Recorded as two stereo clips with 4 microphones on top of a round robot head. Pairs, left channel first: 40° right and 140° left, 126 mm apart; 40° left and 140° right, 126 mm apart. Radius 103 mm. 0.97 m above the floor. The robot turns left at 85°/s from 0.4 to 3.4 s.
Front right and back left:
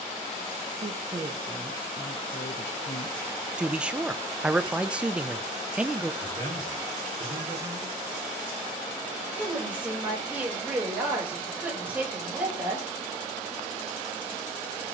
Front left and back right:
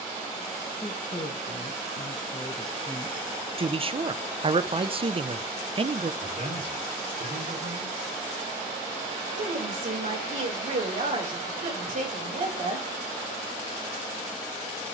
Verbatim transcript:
"It is like my greatest feat." "To be sure," I replied soothingly. "Any work is amazing, isn't it, Henry?" "It wouldn't seem like he had really eyes if you couldn't take a nip, eh?"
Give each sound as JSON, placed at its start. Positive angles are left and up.
{"t": 0.8, "sound": "a woman speaking", "azimuth_deg": 115, "distance_m": 1.1}
{"t": 3.6, "sound": "a man speaking", "azimuth_deg": -140, "distance_m": 0.7}
{"t": 6.2, "sound": "a man speaking", "azimuth_deg": -165, "distance_m": 6.5}
{"t": 9.3, "sound": "a woman speaking", "azimuth_deg": -145, "distance_m": 4.5}